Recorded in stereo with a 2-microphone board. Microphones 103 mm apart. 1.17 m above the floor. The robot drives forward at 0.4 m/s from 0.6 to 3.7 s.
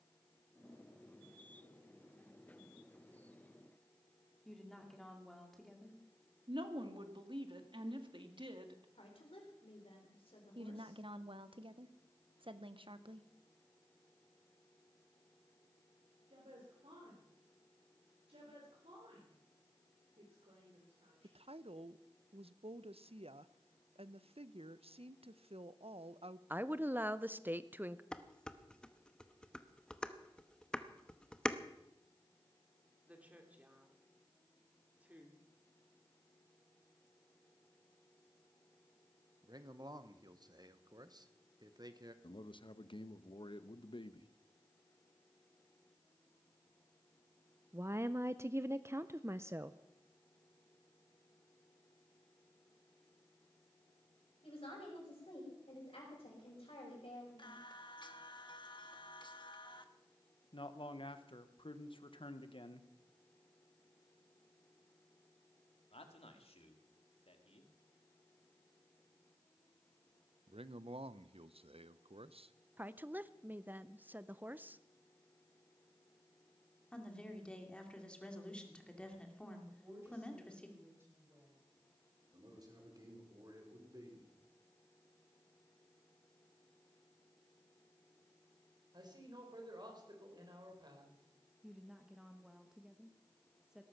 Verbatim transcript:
You did not get on well together? No one would believe it, and if they did... Try to lift me then, said the horse. You did not get on well together, said Link sharply. Jabez Climb! Jabez Climb! He exclaimed in Spanish. The title was Bodicea, and the figure seemed to fill all out. I would allow the state to... Inc- the churchyard. Two. Bring them along, he'll say, of course, if they care. And let us have a game of laureate with the baby. Why am I to give an account of myself? He was unable to sleep, and his appetite entirely failing him. Not long after, Prudence returned again. That's a nice shoe, said he. Bring them along, he'll say, of course. Try to lift me then, said the horse. On the very day after this resolution took a definite form, Clement received... And let us have a game of laureate with the baby. I see no further obstacle in our path. You did not get on well together?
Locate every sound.
4.5 s a woman speaking: 5° left (ahead or behind), 3 m
6.5 s a woman speaking: 55° right (ahead or behind), 1.9 m
8.9 s a woman speaking: 70° left (ahead or behind), 4 m
10.6 s a woman speaking: 60° right (ahead or behind), 1.0 m
16.3 s a woman speaking: 75° right (ahead or behind), 3.5 m
21.2 s a woman speaking: 70° right (ahead or behind), 0.7 m
26.5 s a woman speaking: 20° right (ahead or behind), 0.6 m
28.1 s dishes clattering: 10° left (ahead or behind), 0.9 m
33.1 s a woman speaking: 15° right (ahead or behind), 2.5 m
39.4 s a man speaking: 40° right (ahead or behind), 1.2 m
42.2 s a man speaking: 55° left (ahead or behind), 0.8 m
47.7 s a woman speaking: 25° right (ahead or behind), 0.5 m
54.4 s a woman speaking: 70° left (ahead or behind), 5.5 m
57.4 s singing: 50° left (ahead or behind), 1.1 m
60.5 s a man speaking: 60° left (ahead or behind), 1.2 m
65.9 s a man speaking: 75° left (ahead or behind), 2 m
70.5 s a man speaking: 70° right (ahead or behind), 0.5 m
72.8 s a woman speaking: 20° right (ahead or behind), 0.6 m
76.9 s a woman speaking: 10° left (ahead or behind), 2.5 m
79.7 s a woman speaking: 25° right (ahead or behind), 7.5 m
82.3 s a man speaking: 40° right (ahead or behind), 4.5 m
88.9 s a man speaking: 45° right (ahead or behind), 4.5 m
91.6 s a woman speaking: 5° right (ahead or behind), 1.2 m